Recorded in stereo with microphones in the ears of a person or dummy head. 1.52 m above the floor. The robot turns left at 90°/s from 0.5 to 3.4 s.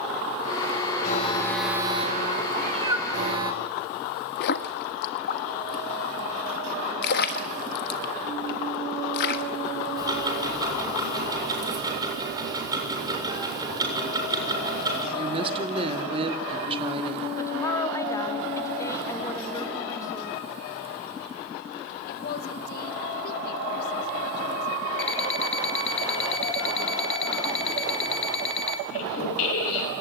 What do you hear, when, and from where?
1.0 s an alarm: 55° left, 2.5 m; by 3.5 s 155° right, 2.5 m
2.5 s a cat meowing: 120° right, 2.5 m; by 3.4 s 165° left, 2.5 m
4.4 s a splash: 50° left (ahead or behind), 1.3 m
10.0 s ticking: 20° right (ahead or behind), 7 m
15.2 s a woman speaking: 30° right (ahead or behind), 2.5 m
17.4 s a woman speaking: 15° left (ahead or behind), 2.5 m
22.1 s a woman speaking: 60° left (ahead or behind), 1.9 m
25.0 s an alarm clock: 10° left (ahead or behind), 3.5 m
28.9 s a squeak: 80° left, 6 m